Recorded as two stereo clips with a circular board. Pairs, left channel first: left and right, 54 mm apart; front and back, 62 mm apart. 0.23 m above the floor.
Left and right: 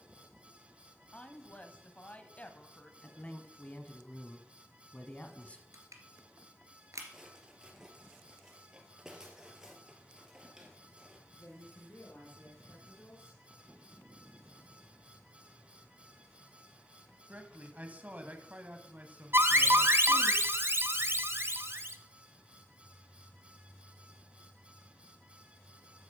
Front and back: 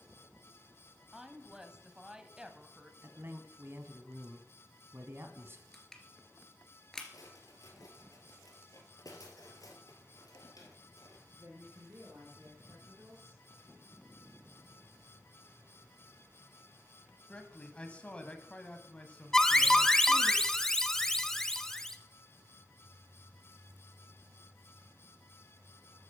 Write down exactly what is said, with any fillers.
I'm blessed if I ever heard. At length we entered a room where the atmosphere... Then you can realize the extraterrestrials. Correctly, I saw it. I cried out to myself.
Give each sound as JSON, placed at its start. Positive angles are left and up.
{"t": 1.1, "sound": "a woman speaking", "azimuth_deg": 115, "distance_m": 1.3}
{"t": 3.0, "sound": "a man speaking", "azimuth_deg": 150, "distance_m": 1.4}
{"t": 5.7, "sound": "crushing", "azimuth_deg": -80, "distance_m": 2.5}
{"t": 7.1, "sound": "a drawer", "azimuth_deg": -10, "distance_m": 3.0}
{"t": 11.3, "sound": "a woman speaking", "azimuth_deg": 140, "distance_m": 3.5}
{"t": 17.3, "sound": "a man speaking", "azimuth_deg": -55, "distance_m": 1.6}
{"t": 19.3, "sound": "an alarm", "azimuth_deg": -80, "distance_m": 0.9}